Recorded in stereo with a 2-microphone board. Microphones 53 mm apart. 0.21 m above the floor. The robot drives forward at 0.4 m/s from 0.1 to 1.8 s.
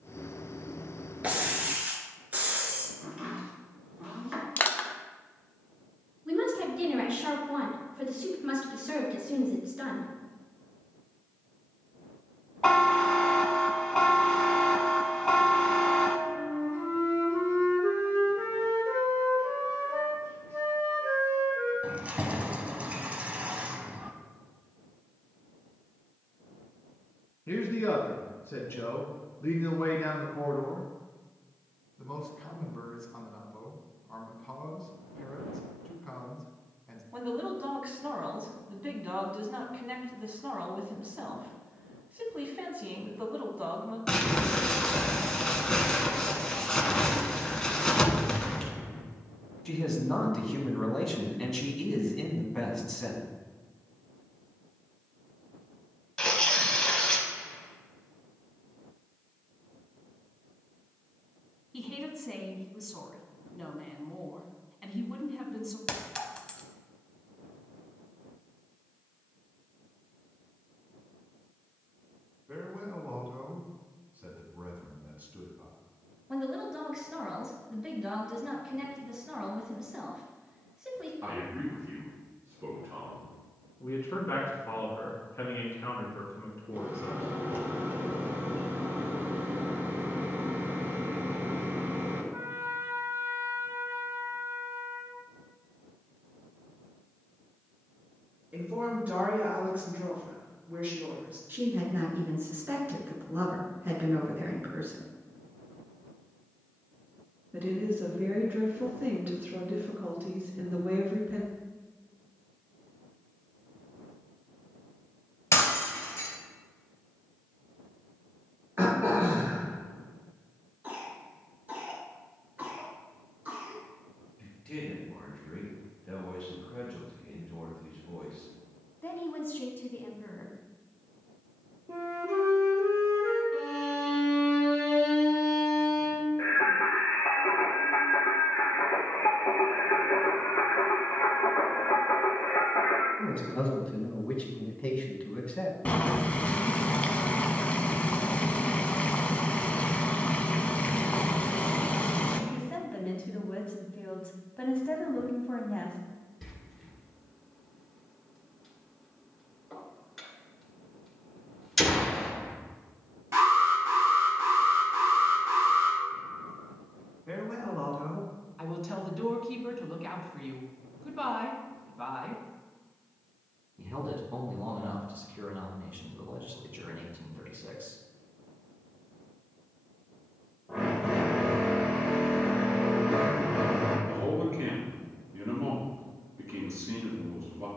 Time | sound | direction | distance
1.2 | breaking glass | 30° right (ahead or behind) | 1.6 m
3.0 | chopping | 25° right (ahead or behind) | 3.5 m
4.6 | crushing | 35° left (ahead or behind) | 0.5 m
6.2 | a woman speaking | 20° right (ahead or behind) | 2.5 m
12.6 | a buzzer | 15° left (ahead or behind) | 0.8 m
16.3 | a flute | 55° right (ahead or behind) | 2 m
21.8 | keys jangling | 30° right (ahead or behind) | 0.8 m
27.5 | a man speaking | 50° left (ahead or behind) | 1.9 m
32.0 | a man speaking | 5° left (ahead or behind) | 1.4 m
37.1 | a woman speaking | 30° right (ahead or behind) | 1.3 m
44.1 | crumpling | 10° left (ahead or behind) | 1.1 m
49.6 | a man speaking | 5° left (ahead or behind) | 1.8 m
56.2 | tearing paper | 15° left (ahead or behind) | 1.1 m
61.7 | a woman speaking | 5° left (ahead or behind) | 1.4 m
65.9 | a clink | 15° left (ahead or behind) | 0.8 m
72.5 | a man speaking | 35° right (ahead or behind) | 2 m
76.3 | a woman speaking | 10° right (ahead or behind) | 3 m
81.2 | a man speaking | 55° right (ahead or behind) | 2.5 m
83.8 | a man speaking | 55° left (ahead or behind) | 2.0 m
86.7 | a microwave | 40° right (ahead or behind) | 1.4 m
92.3 | a trumpet | 55° right (ahead or behind) | 0.9 m
98.5 | a woman speaking | 30° right (ahead or behind) | 3 m
101.5 | a woman speaking | 45° right (ahead or behind) | 2.5 m
107.5 | a woman speaking | 40° right (ahead or behind) | 2.5 m
115.5 | breaking glass | 55° left (ahead or behind) | 2.5 m
118.8 | throat clearing | 45° right (ahead or behind) | 3 m
120.8 | a cough | 35° right (ahead or behind) | 2.5 m
124.4 | a man speaking | 15° left (ahead or behind) | 2.5 m
129.0 | a woman speaking | 40° left (ahead or behind) | 1.2 m
131.9 | a flute | 80° right | 2.0 m
133.5 | a violin | centre (ahead or behind) | 3 m
136.4 | singing | 85° left | 1.4 m
143.2 | a man speaking | 25° left (ahead or behind) | 1.5 m
145.8 | boiling | 25° left (ahead or behind) | 0.6 m
152.5 | a woman speaking | 25° left (ahead or behind) | 1.0 m
156.4 | a door slam | centre (ahead or behind) | 2 m
163.3 | an alarm | 60° right (ahead or behind) | 2.5 m
167.3 | a man speaking | 5° right (ahead or behind) | 2 m
168.6 | a woman speaking | centre (ahead or behind) | 1.7 m
173.8 | a man speaking | 40° right (ahead or behind) | 1.7 m
180.7 | a drill | 15° right (ahead or behind) | 3 m
184.1 | a man speaking | 65° right (ahead or behind) | 3 m